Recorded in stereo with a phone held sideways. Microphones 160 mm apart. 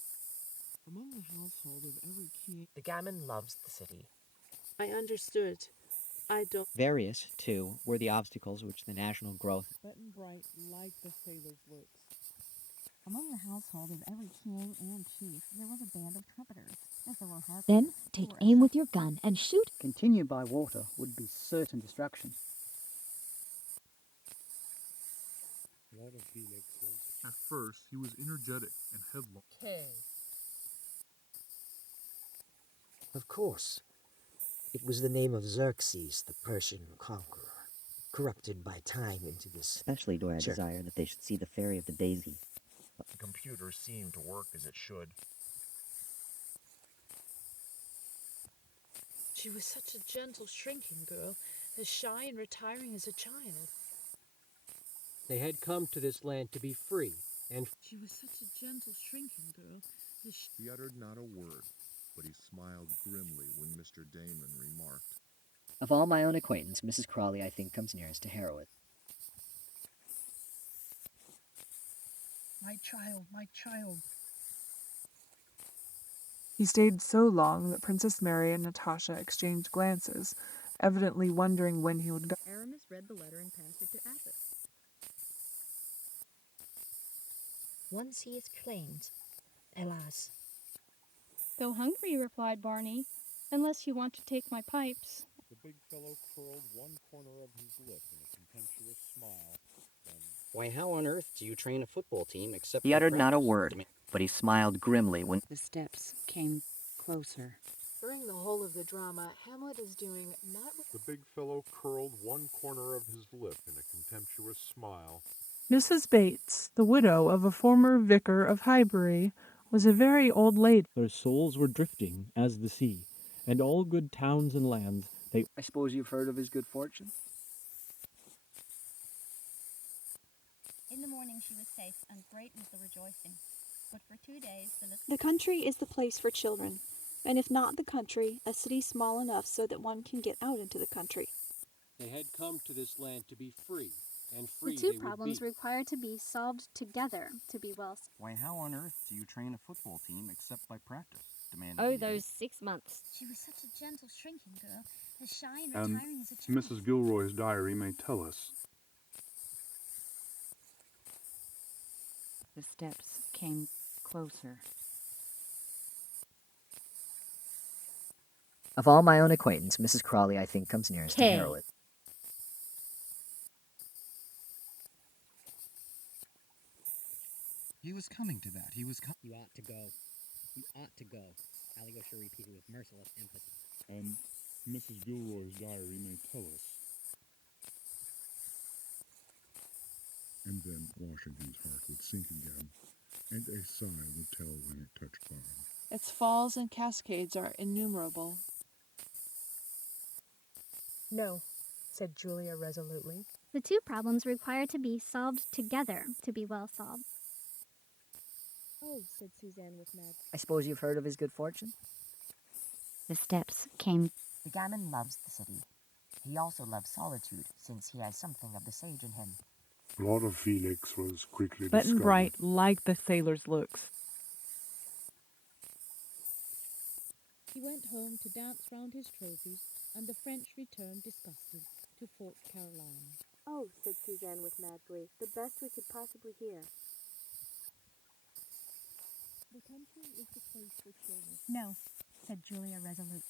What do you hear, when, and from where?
0.9 s a woman speaking: 50° left (ahead or behind)
2.8 s a woman speaking: centre (ahead or behind)
4.8 s a woman speaking: 75° left (ahead or behind)
6.8 s a man speaking: 45° left (ahead or behind)
9.8 s a woman speaking: 25° left (ahead or behind)
13.1 s a woman speaking: 25° left (ahead or behind)
17.7 s a woman speaking: 30° right (ahead or behind)
19.8 s a man speaking: 25° left (ahead or behind)
25.9 s a man speaking: 55° left (ahead or behind)
27.2 s a man speaking: 25° right (ahead or behind)
29.5 s a woman speaking: 25° right (ahead or behind)
33.1 s a man speaking: 30° right (ahead or behind)
39.8 s a man speaking: 50° right (ahead or behind)
43.1 s a man speaking: 5° left (ahead or behind)
49.4 s a woman speaking: 80° left
55.3 s a man speaking: 5° right (ahead or behind)
57.8 s a woman speaking: 65° left (ahead or behind)
60.6 s a man speaking: 25° right (ahead or behind)
65.8 s a man speaking: 50° right (ahead or behind)
72.6 s a man speaking: 85° left
76.6 s a woman speaking: 20° left (ahead or behind)
82.5 s a woman speaking: 10° right (ahead or behind)
87.9 s a woman speaking: 65° left (ahead or behind)
91.6 s a woman speaking: 45° right (ahead or behind)
95.5 s a man speaking: 50° left (ahead or behind)
100.5 s a man speaking: 55° right (ahead or behind)
102.8 s a man speaking: 10° right (ahead or behind)
105.5 s a woman speaking: 75° right (ahead or behind)
108.0 s a woman speaking: 30° left (ahead or behind)
110.9 s a man speaking: 10° left (ahead or behind)
115.7 s a woman speaking: 15° left (ahead or behind)
121.0 s a man speaking: 45° left (ahead or behind)
125.6 s a man speaking: 10° left (ahead or behind)
130.9 s a woman speaking: 55° left (ahead or behind)
135.1 s a woman speaking: 40° left (ahead or behind)
142.0 s a man speaking: 40° left (ahead or behind)
144.7 s a woman speaking: 25° left (ahead or behind)
148.2 s a man speaking: 15° left (ahead or behind)
151.8 s a woman speaking: 40° right (ahead or behind)
153.1 s a woman speaking: 80° left
155.7 s a man speaking: 10° right (ahead or behind)
162.6 s a woman speaking: 10° right (ahead or behind)
168.8 s a man speaking: 20° left (ahead or behind)
171.1 s a woman speaking: 10° right (ahead or behind)
177.8 s a man speaking: 85° left
179.2 s a man speaking: 75° left (ahead or behind)
183.9 s a man speaking: 40° left (ahead or behind)
190.4 s a man speaking: 70° left (ahead or behind)
195.9 s a woman speaking: 35° right (ahead or behind)
201.1 s a woman speaking: 25° left (ahead or behind)
203.5 s a woman speaking: 5° right (ahead or behind)
208.8 s a woman speaking: 40° left (ahead or behind)
210.3 s a man speaking: 15° right (ahead or behind)
213.1 s a woman speaking: 10° right (ahead or behind)
214.4 s a woman speaking: 25° right (ahead or behind)
220.0 s a man speaking: 15° left (ahead or behind)
221.7 s a woman speaking: 10° left (ahead or behind)
227.6 s a woman speaking: 40° left (ahead or behind)
233.5 s a woman speaking: 15° right (ahead or behind)
239.5 s a woman speaking: 35° left (ahead or behind)
241.5 s a woman speaking: 15° left (ahead or behind)